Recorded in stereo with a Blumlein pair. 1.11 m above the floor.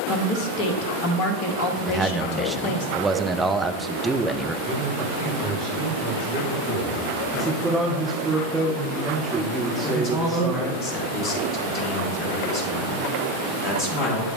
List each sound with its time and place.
0.1 s a woman speaking: 45° left, 1.3 m
1.9 s a man speaking: 5° right, 0.6 m
4.7 s a man speaking: 10° left, 2.5 m
7.3 s a man speaking: straight ahead, 1.6 m
9.8 s a man speaking: 30° left, 2.5 m